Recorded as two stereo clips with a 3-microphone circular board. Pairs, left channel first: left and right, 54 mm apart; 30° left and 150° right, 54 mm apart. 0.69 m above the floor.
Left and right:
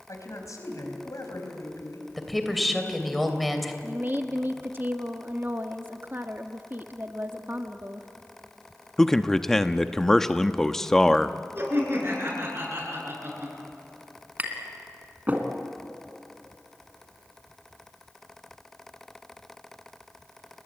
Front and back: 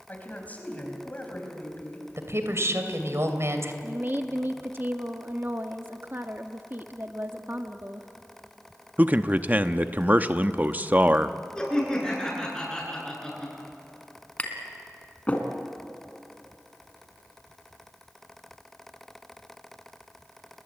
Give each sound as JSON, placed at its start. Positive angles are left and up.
{"t": 0.1, "sound": "a man speaking", "azimuth_deg": 90, "distance_m": 4.5}
{"t": 2.2, "sound": "a woman speaking", "azimuth_deg": 180, "distance_m": 3.0}
{"t": 3.8, "sound": "a woman speaking", "azimuth_deg": -125, "distance_m": 1.0}
{"t": 9.0, "sound": "a man speaking", "azimuth_deg": 170, "distance_m": 0.7}
{"t": 11.6, "sound": "laughter", "azimuth_deg": -45, "distance_m": 9.5}
{"t": 14.4, "sound": "tapping", "azimuth_deg": -35, "distance_m": 3.0}